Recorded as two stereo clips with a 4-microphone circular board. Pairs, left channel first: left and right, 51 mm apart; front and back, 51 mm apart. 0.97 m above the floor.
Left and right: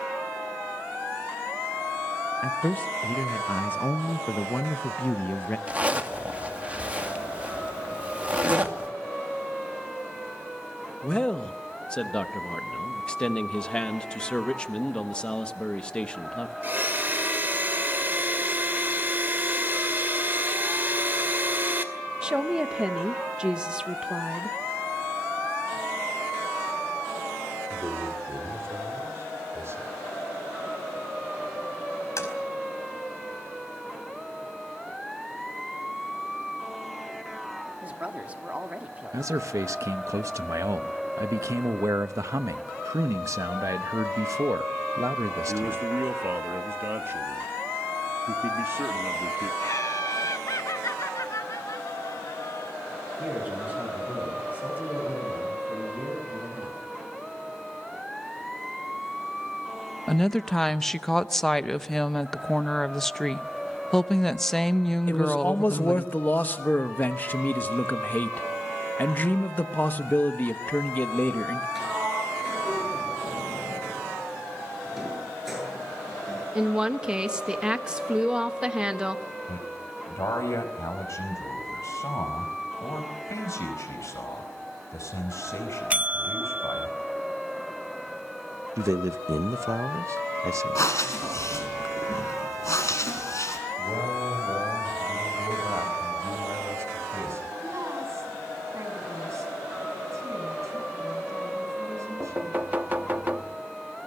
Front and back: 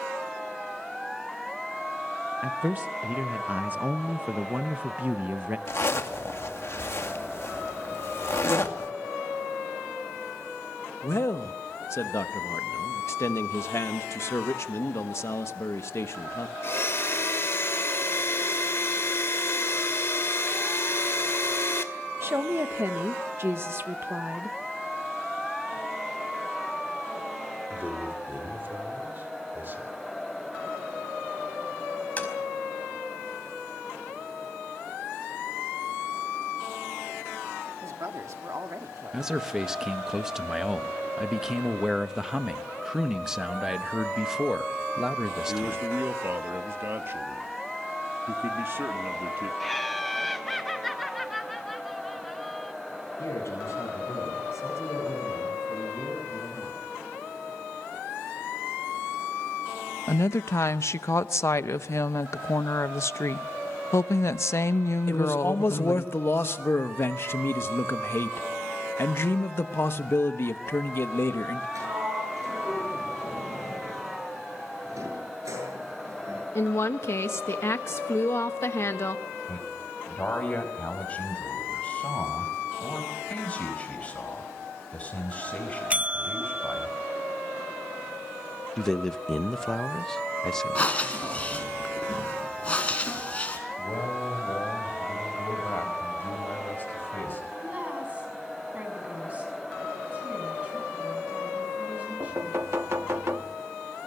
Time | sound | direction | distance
2.4 | a man speaking | 135° left | 0.6 m
5.7 | a zipper | 30° right | 2 m
11.0 | a man speaking | 20° left | 1.2 m
16.6 | a blender | 35° right | 2 m
22.2 | a woman speaking | 155° right | 1.0 m
27.7 | a man speaking | 130° right | 3.5 m
32.2 | tapping | 65° left | 4.5 m
37.8 | a woman speaking | 155° right | 1.6 m
39.1 | a man speaking | 100° right | 0.8 m
45.5 | a man speaking | 135° right | 1.0 m
49.6 | laughter | 90° left | 1.3 m
53.2 | a man speaking | 30° right | 9 m
60.1 | a woman speaking | 5° left | 0.7 m
65.1 | a man speaking | 35° left | 1.1 m
71.8 | a sliding door | 175° right | 8 m
76.5 | a woman speaking | 20° right | 1.4 m
79.5 | a man speaking | 65° left | 4.5 m
85.9 | a bell | 135° right | 0.9 m
88.8 | a man speaking | 80° right | 0.6 m
90.8 | breathing | 65° left | 4.5 m
93.8 | a man speaking | 55° right | 5.5 m
97.5 | a woman speaking | 115° right | 7 m
102.2 | knocking | 145° right | 1.1 m